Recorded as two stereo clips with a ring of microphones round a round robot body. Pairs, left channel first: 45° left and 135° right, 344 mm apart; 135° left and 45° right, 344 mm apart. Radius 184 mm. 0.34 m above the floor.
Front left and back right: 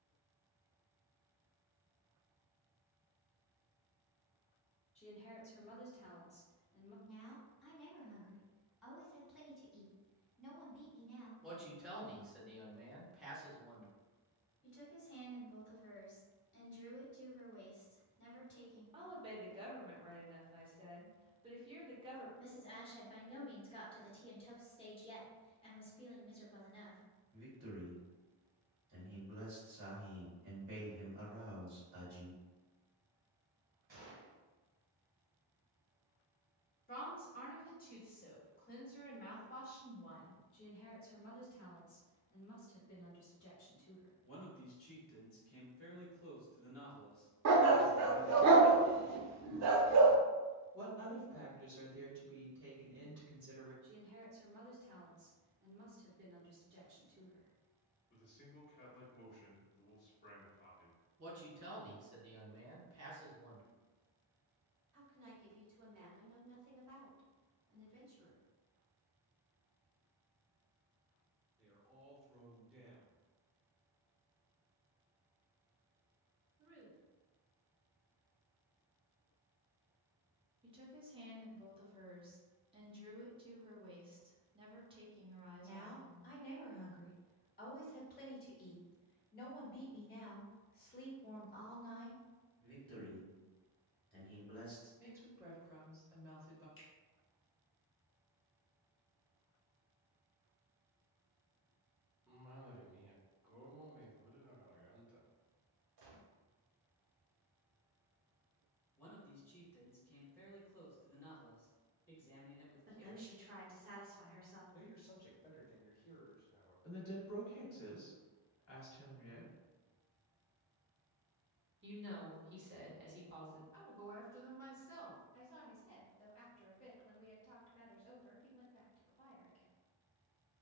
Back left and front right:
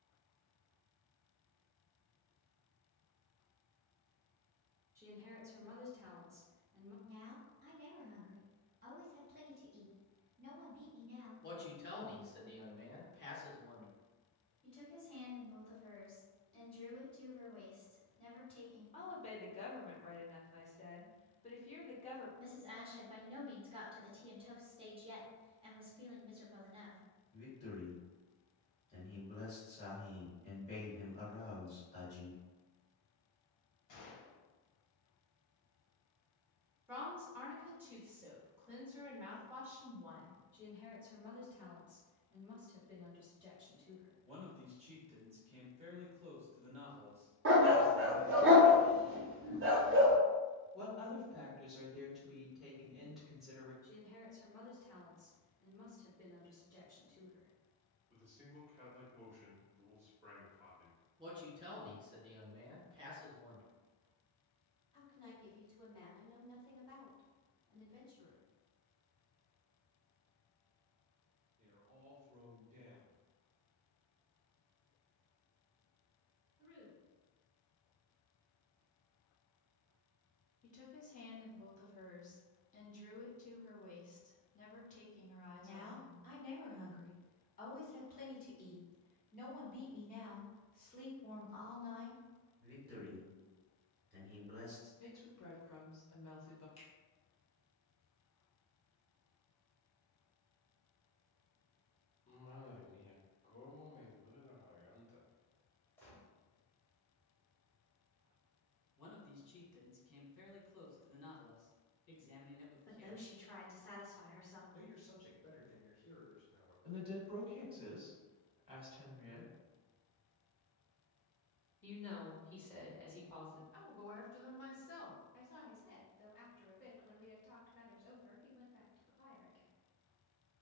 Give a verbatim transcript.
She inherits her mother's talents and mo- Now, I'm never hungry. Always have plenty to eat. No one beat me now. "Won't you tell me?" said the young man. "Pass it to women." He took his hand in both of hers and drew it to her waist, never taking. "I'll obey the government right enough," I said. "But if you're the govern—" Missus Ashe had by no means got to the tea and toast stage yet, and was feeling miserable enough. Victory! Then he blessed Sahib and bade him arouse Ajib. Bronze Ornament Tooth Soap, Cleanser and Mouthwash in one. She inherits her mother's talents and must have been under subjection to her. One of these chieftains came fairly close to the novelist. What other factors are there to be taken into consideration? She inherits her mother's talents and must have been under subjection to her. With a single cat-like motion, the wolf sprang upon him. "Won't you tell me?" said the young man. "Pass it to women." "How can I give you to a man I know nothing about? An adventurer." They are all thrown down. "Through." He took his hand in both of hers and drew it to her waist, never taking her eyes off him. Now, I'm never hungry. Always have plenty to eat. No one beat me now. Sleep warm all night. Victory! Then he blessed eggs with breadcrumbs and melted butter. Madre mía, cómo me duele la garganta. One of these chieftains came fairly close to the novelist, examining it with care. But though she tried to satisfy herself, know your subject better than your hearers, however. "And the dead broke Hickses?" asked Henriette. "You know," he said, as he paused. "I'll go after them myself." I saw his head, though after a bit, when we had talked matters over, he went back to the fire again.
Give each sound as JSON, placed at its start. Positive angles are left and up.
{"t": 5.0, "sound": "a woman speaking", "azimuth_deg": 20, "distance_m": 0.9}
{"t": 7.0, "sound": "a woman speaking", "azimuth_deg": -45, "distance_m": 1.4}
{"t": 11.4, "sound": "a man speaking", "azimuth_deg": 135, "distance_m": 1.0}
{"t": 14.6, "sound": "a woman speaking", "azimuth_deg": 75, "distance_m": 1.7}
{"t": 18.9, "sound": "a woman speaking", "azimuth_deg": 175, "distance_m": 0.8}
{"t": 22.4, "sound": "a woman speaking", "azimuth_deg": 0, "distance_m": 0.9}
{"t": 27.3, "sound": "a man speaking", "azimuth_deg": -160, "distance_m": 1.8}
{"t": 33.9, "sound": "a gunshot", "azimuth_deg": 160, "distance_m": 1.3}
{"t": 36.9, "sound": "a woman speaking", "azimuth_deg": 30, "distance_m": 1.3}
{"t": 40.5, "sound": "a woman speaking", "azimuth_deg": 40, "distance_m": 1.3}
{"t": 44.2, "sound": "a man speaking", "azimuth_deg": 20, "distance_m": 1.1}
{"t": 47.5, "sound": "a dog barking", "azimuth_deg": -95, "distance_m": 0.5}
{"t": 50.7, "sound": "a woman speaking", "azimuth_deg": -135, "distance_m": 1.3}
{"t": 53.8, "sound": "a woman speaking", "azimuth_deg": -155, "distance_m": 0.9}
{"t": 58.1, "sound": "a man speaking", "azimuth_deg": 35, "distance_m": 0.9}
{"t": 61.2, "sound": "a man speaking", "azimuth_deg": -115, "distance_m": 1.2}
{"t": 64.9, "sound": "a woman speaking", "azimuth_deg": -155, "distance_m": 1.8}
{"t": 71.6, "sound": "a man speaking", "azimuth_deg": -50, "distance_m": 0.8}
{"t": 76.6, "sound": "a woman speaking", "azimuth_deg": -175, "distance_m": 1.7}
{"t": 80.6, "sound": "a woman speaking", "azimuth_deg": 170, "distance_m": 0.9}
{"t": 85.6, "sound": "a woman speaking", "azimuth_deg": 85, "distance_m": 1.3}
{"t": 92.6, "sound": "a man speaking", "azimuth_deg": -15, "distance_m": 1.4}
{"t": 95.0, "sound": "a woman speaking", "azimuth_deg": 145, "distance_m": 1.3}
{"t": 96.8, "sound": "a finger snap", "azimuth_deg": 70, "distance_m": 1.2}
{"t": 102.3, "sound": "a cough", "azimuth_deg": 145, "distance_m": 0.9}
{"t": 106.0, "sound": "a gunshot", "azimuth_deg": -140, "distance_m": 0.9}
{"t": 109.0, "sound": "a man speaking", "azimuth_deg": 125, "distance_m": 1.3}
{"t": 112.9, "sound": "a woman speaking", "azimuth_deg": -150, "distance_m": 1.0}
{"t": 114.7, "sound": "a man speaking", "azimuth_deg": 85, "distance_m": 1.4}
{"t": 116.8, "sound": "a woman speaking", "azimuth_deg": 25, "distance_m": 1.3}
{"t": 121.8, "sound": "a woman speaking", "azimuth_deg": -145, "distance_m": 1.1}
{"t": 123.7, "sound": "a woman speaking", "azimuth_deg": 120, "distance_m": 1.0}
{"t": 125.3, "sound": "a woman speaking", "azimuth_deg": 100, "distance_m": 0.9}